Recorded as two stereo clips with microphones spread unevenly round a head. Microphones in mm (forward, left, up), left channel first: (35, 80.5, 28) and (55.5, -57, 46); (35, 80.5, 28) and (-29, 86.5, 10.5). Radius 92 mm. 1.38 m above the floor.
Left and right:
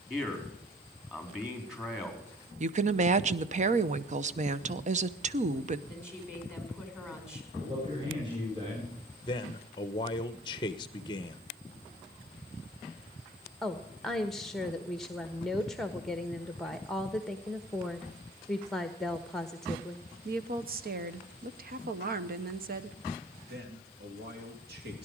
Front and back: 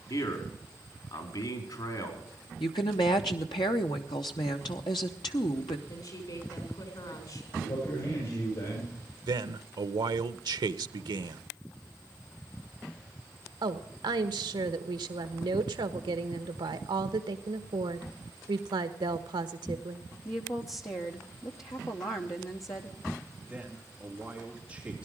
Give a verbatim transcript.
Here, I'm being trailed. You can imagine the periwinkle's mantle as a tube. Then she bade them put her on sheep. Up your hands, you then. Then a wild chase began. Oh, I am sure that we shall have no trouble getting them to buy all that they can afford, replied Belle positively. Leopold stared, looked half alarmed, and then said, Then a wild chase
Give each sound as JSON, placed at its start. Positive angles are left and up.
{"t": 0.1, "sound": "a man speaking", "azimuth_deg": 5, "distance_m": 4.0}
{"t": 2.6, "sound": "a woman speaking", "azimuth_deg": -45, "distance_m": 0.8}
{"t": 5.9, "sound": "a woman speaking", "azimuth_deg": 0, "distance_m": 5.5}
{"t": 7.5, "sound": "a man speaking", "azimuth_deg": -25, "distance_m": 8.0}
{"t": 9.3, "sound": "a man speaking", "azimuth_deg": 165, "distance_m": 0.7}
{"t": 13.6, "sound": "a woman speaking", "azimuth_deg": -170, "distance_m": 1.1}
{"t": 20.2, "sound": "a woman speaking", "azimuth_deg": -65, "distance_m": 1.1}
{"t": 23.5, "sound": "a man speaking", "azimuth_deg": -100, "distance_m": 3.0}